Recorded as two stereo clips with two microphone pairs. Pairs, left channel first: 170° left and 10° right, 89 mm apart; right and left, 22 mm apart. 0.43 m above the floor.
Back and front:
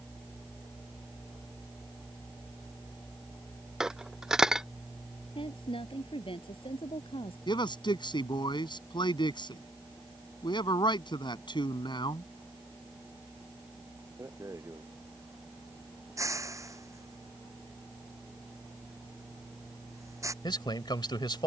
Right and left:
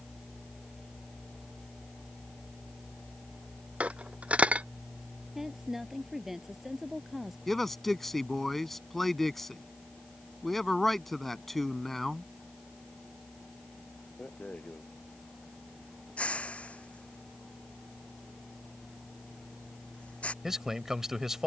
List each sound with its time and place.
3.8 s a dropped coin: 75° left
5.3 s a woman speaking: 175° left
7.5 s a man speaking: 165° right
14.2 s a rattle: 60° right
20.4 s a man speaking: 165° left